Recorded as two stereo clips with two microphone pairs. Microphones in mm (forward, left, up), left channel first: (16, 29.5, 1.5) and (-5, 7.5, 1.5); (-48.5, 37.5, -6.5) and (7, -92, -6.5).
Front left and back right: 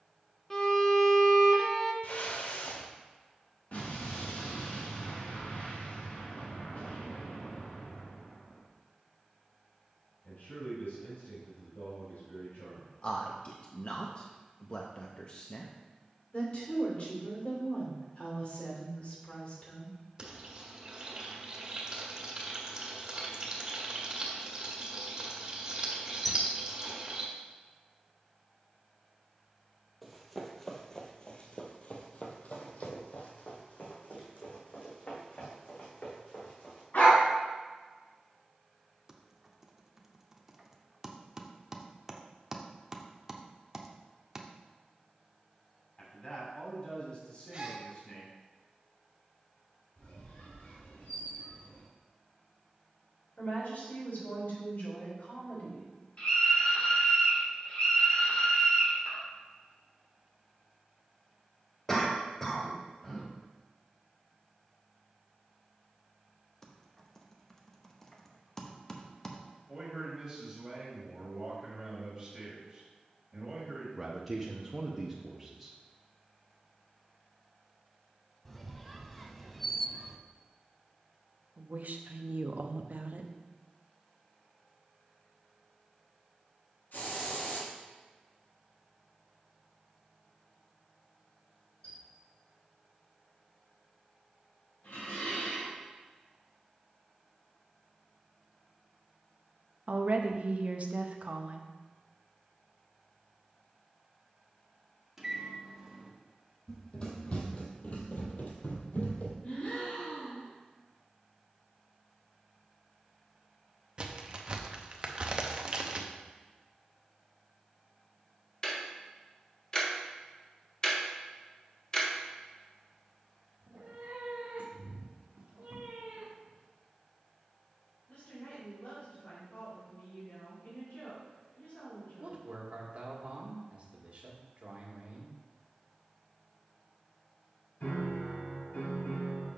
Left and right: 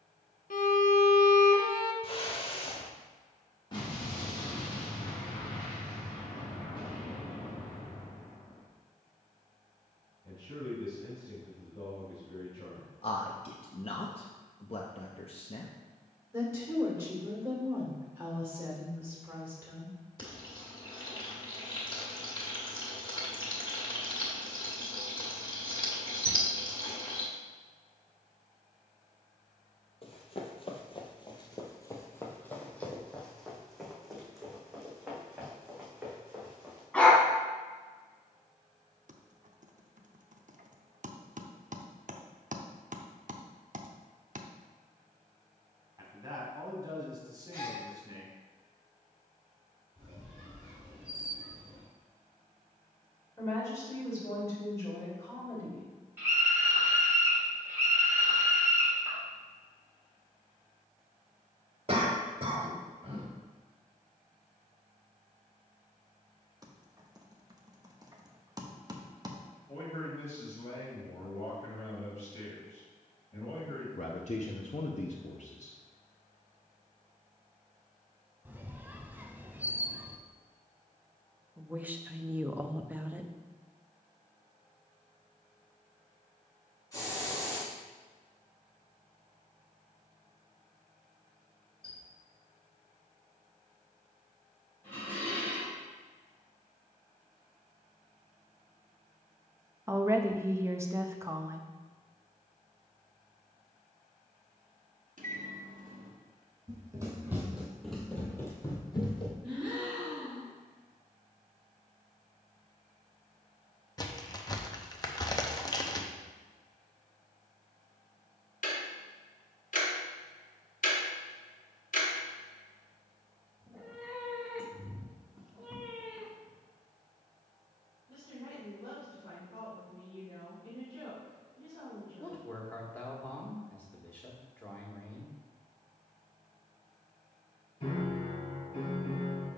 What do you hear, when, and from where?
0.5 s a violin: 125° left, 0.7 m
2.0 s a whoosh: 70° left, 0.8 m
3.7 s an explosion: 60° left, 1.9 m
10.2 s a man speaking: 60° left, 3.5 m
13.0 s a man speaking: 85° left, 0.6 m
16.3 s a woman speaking: 5° left, 2.5 m
20.2 s frying: 170° left, 1.8 m
26.2 s a squeak: 145° left, 0.7 m
30.0 s running footsteps: 140° left, 1.2 m; by 36.8 s 15° left, 3.5 m
36.9 s a dog barking: 30° left, 2.5 m
39.1 s typing on a keyboard: 55° right, 0.6 m
46.0 s a man speaking: 5° right, 2.5 m
47.5 s a gasp: 175° left, 2 m
50.0 s a squeak: 55° left, 3 m
53.4 s a woman speaking: 45° left, 3 m
56.2 s a scream: 5° left, 2.5 m
61.9 s a cough: 25° right, 1.9 m
66.6 s typing on a keyboard: 15° right, 0.8 m
69.7 s a man speaking: 150° left, 1.8 m
74.0 s a man speaking: 140° left, 0.7 m
78.5 s a squeak: 20° right, 0.7 m
81.6 s a woman speaking: 145° right, 0.6 m
86.9 s a hiss: 50° left, 2.5 m
91.8 s a squeak: straight ahead, 1.8 m
94.8 s dishes clattering: 40° left, 3 m
99.9 s a woman speaking: 130° right, 0.7 m
105.2 s a microwave: 50° right, 1.2 m
106.7 s running footsteps: 10° right, 1.7 m; by 109.3 s 70° left, 1.6 m
109.4 s a gasp: 15° left, 2.5 m
114.0 s a crack: 175° left, 0.7 m
118.6 s ticking: 115° left, 1.5 m
123.6 s a cat meowing: 150° right, 1.1 m
128.1 s a woman speaking: 55° left, 3 m
132.2 s a man speaking: 170° right, 1.6 m
137.8 s a piano: 60° left, 2.5 m